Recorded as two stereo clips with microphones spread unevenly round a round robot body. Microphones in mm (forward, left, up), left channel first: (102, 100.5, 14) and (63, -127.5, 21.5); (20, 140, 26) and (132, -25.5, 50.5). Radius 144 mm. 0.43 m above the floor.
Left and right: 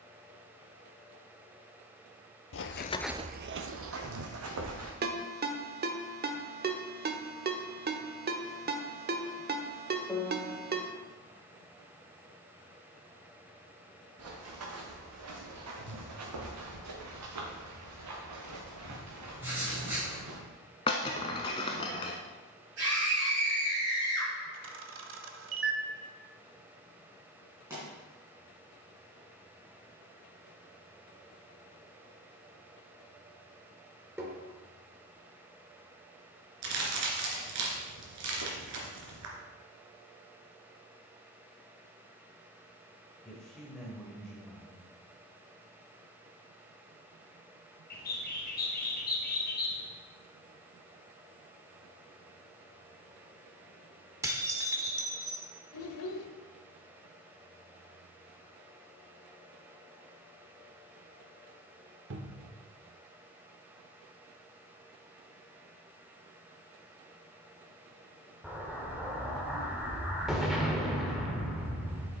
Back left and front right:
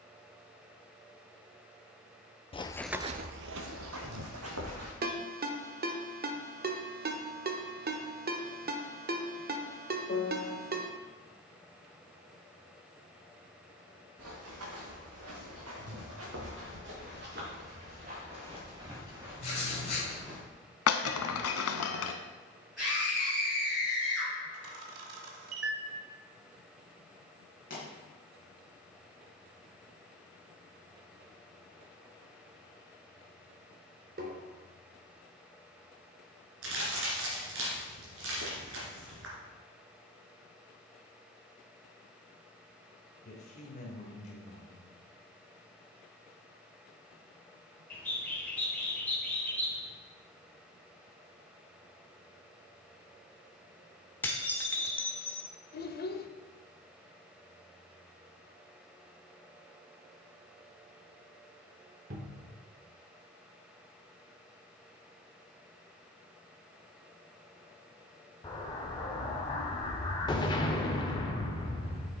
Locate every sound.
2.5 s running footsteps: 60° left, 0.9 m; by 4.9 s 90° right, 2.5 m
5.0 s a ringtone: 75° right, 1.0 m
10.1 s a piano: 160° left, 1.3 m
14.2 s running footsteps: 85° right, 3.5 m; by 20.4 s 150° right, 2.5 m
19.4 s writing: straight behind, 3 m
20.9 s breaking glass: 155° left, 0.7 m
22.8 s a scream: 145° right, 4.5 m
24.5 s a camera shutter: 70° right, 1.2 m
27.7 s a pop: straight behind, 3.5 m
34.2 s tapping: 20° right, 2.5 m
36.6 s a crack: 100° right, 2.5 m
43.2 s a man speaking: 165° left, 1.5 m
47.9 s a bird: 45° left, 2 m
54.2 s dishes clattering: 175° right, 0.8 m
55.7 s a child speaking: 100° left, 1.2 m
62.1 s a cupboard door: 100° right, 1.0 m
68.4 s an explosion: 170° left, 1.2 m